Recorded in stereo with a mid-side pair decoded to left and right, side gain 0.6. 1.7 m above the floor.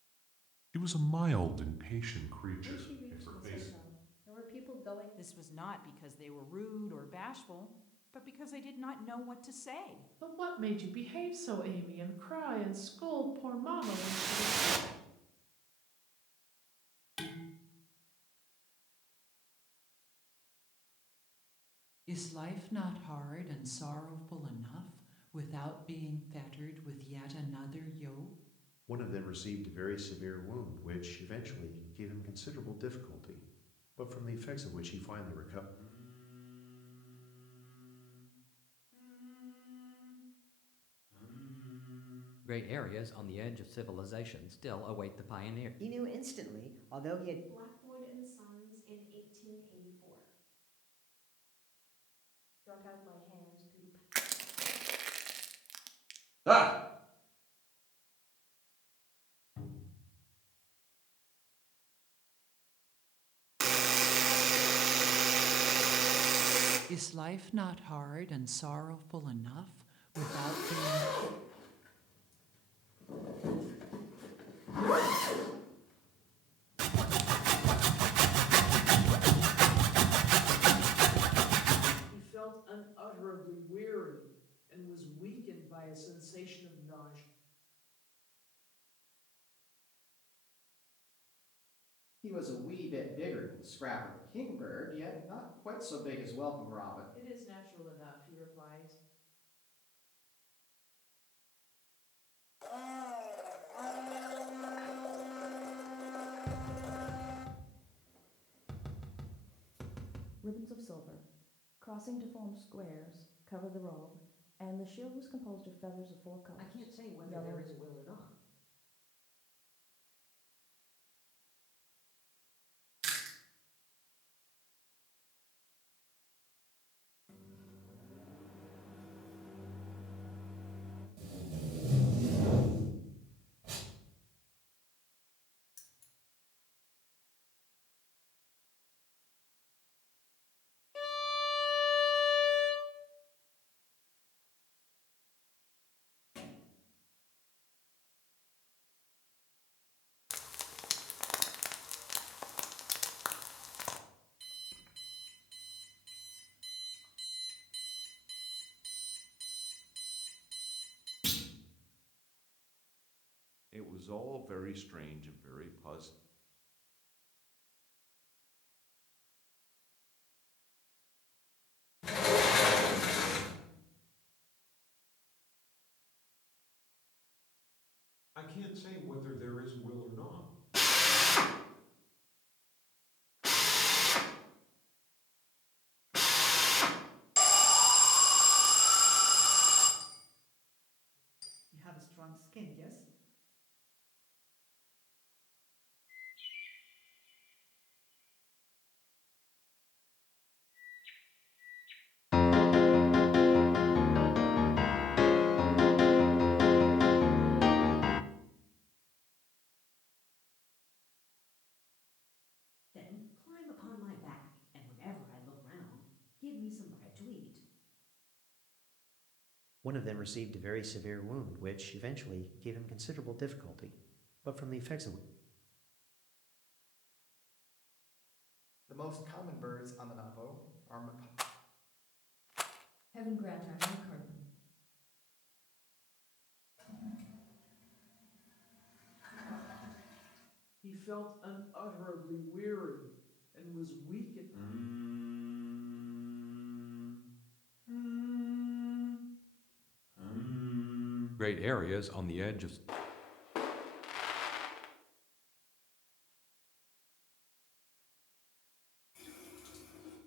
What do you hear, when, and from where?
0.7 s a man speaking: 20° left, 0.7 m; by 3.6 s 80° right, 2 m
2.6 s a woman speaking: 30° left, 3 m
5.2 s a woman speaking: 30° left, 1.1 m
10.2 s a woman speaking: 65° right, 1.8 m
13.8 s a whoosh: 45° right, 1.1 m
17.2 s dishes clattering: 20° left, 2.5 m
22.1 s a woman speaking: 5° left, 1.7 m
28.9 s a man speaking: 55° left, 1.6 m
35.7 s singing: 55° left, 4.5 m
42.5 s a man speaking: 60° left, 0.6 m
45.8 s a man speaking: 50° right, 1.3 m
47.5 s a woman speaking: 70° right, 5 m
52.7 s a woman speaking: 55° left, 5.5 m
54.1 s crushing: 45° right, 0.9 m
56.5 s a shout: 25° right, 1.2 m
59.6 s a cupboard door: 45° left, 4.5 m
63.6 s a buzzer: 45° right, 1.0 m
66.9 s a woman speaking: 45° right, 0.5 m
70.2 s a zipper: 45° left, 4 m
76.8 s sawing: 70° right, 0.7 m
82.1 s a woman speaking: 60° left, 5.5 m
92.2 s a man speaking: 30° left, 2.5 m
97.1 s a woman speaking: 45° left, 3.5 m
102.6 s a blender: 25° left, 1.0 m
106.5 s tapping: 10° right, 1.5 m
110.4 s a woman speaking: 10° left, 1.1 m
116.6 s a man speaking: 50° left, 1.8 m
123.0 s chewing: 65° right, 3 m
127.3 s a microwave: 10° left, 1.5 m
131.2 s tape being pulled: 70° right, 4.5 m
135.8 s keys jangling: 45° left, 2.5 m
140.9 s a violin: 40° left, 1.7 m
146.3 s a thud: 45° left, 3.5 m
150.3 s frying: 35° left, 0.8 m
154.4 s an alarm clock: 25° right, 2.5 m
161.2 s a clunk: 10° right, 2 m
163.7 s a man speaking: 30° right, 1.1 m
172.0 s a sliding door: 50° left, 1.8 m
178.3 s a man speaking: 55° left, 5 m
180.7 s a drill: 15° left, 1.7 m
187.4 s an alarm: 10° left, 2 m
190.0 s a dropped coin: 55° left, 6 m
191.7 s a man speaking: 60° right, 2.5 m
196.1 s a bird: 60° left, 2.5 m
202.3 s a piano: 40° left, 0.6 m
212.9 s a woman speaking: 50° left, 2 m
219.8 s a man speaking: 45° right, 1.0 m
228.9 s a man speaking: 30° left, 3 m
231.4 s a rattle: 10° left, 0.6 m
233.1 s a woman speaking: 35° left, 3.5 m
236.8 s a toilet flushing: 60° left, 5.5 m
240.8 s a woman speaking: 40° left, 2.0 m
244.5 s singing: 65° left, 4.5 m
251.4 s a man speaking: 20° left, 0.8 m
252.9 s a pop: 65° left, 1.0 m
259.1 s a running tap: 60° left, 3.5 m